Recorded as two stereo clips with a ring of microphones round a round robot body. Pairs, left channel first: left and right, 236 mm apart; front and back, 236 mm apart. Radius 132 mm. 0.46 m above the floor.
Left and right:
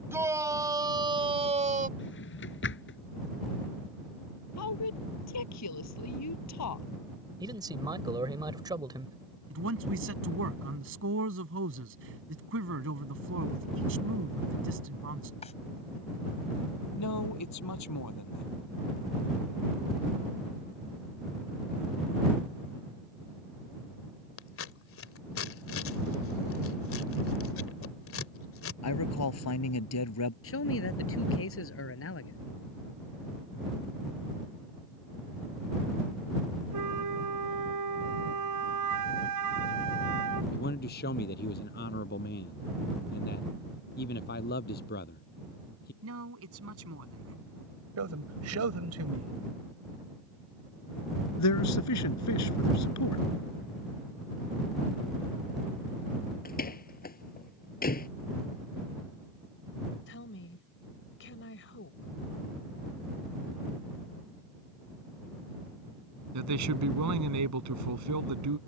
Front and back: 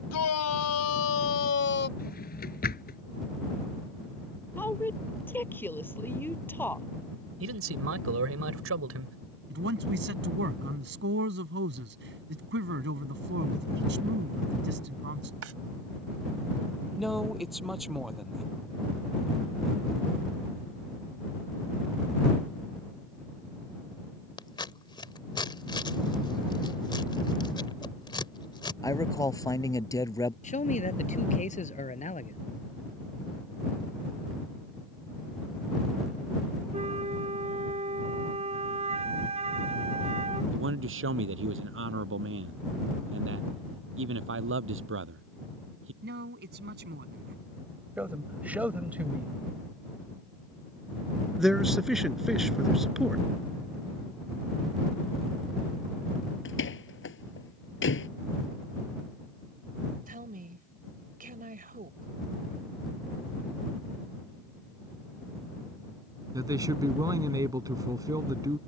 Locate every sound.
0.1 s a shout: 10° right; by 1.9 s 40° right
2.0 s a drawer: 50° left
4.6 s a woman speaking: 80° left
7.4 s a man speaking: 165° right
9.5 s a man speaking: 130° right
15.4 s a drawer: 155° left
17.0 s a man speaking: 90° left
24.4 s scissors: 70° left
28.8 s a man speaking: 75° left
30.4 s a man speaking: 60° left
36.7 s a flute: 110° right
40.5 s a man speaking: 145° left
46.0 s a man speaking: 125° right
48.0 s a man speaking: 95° right
51.4 s a man speaking: 90° left
56.5 s a door slam: 40° left
60.1 s a woman speaking: 130° left
66.3 s a man speaking: 100° right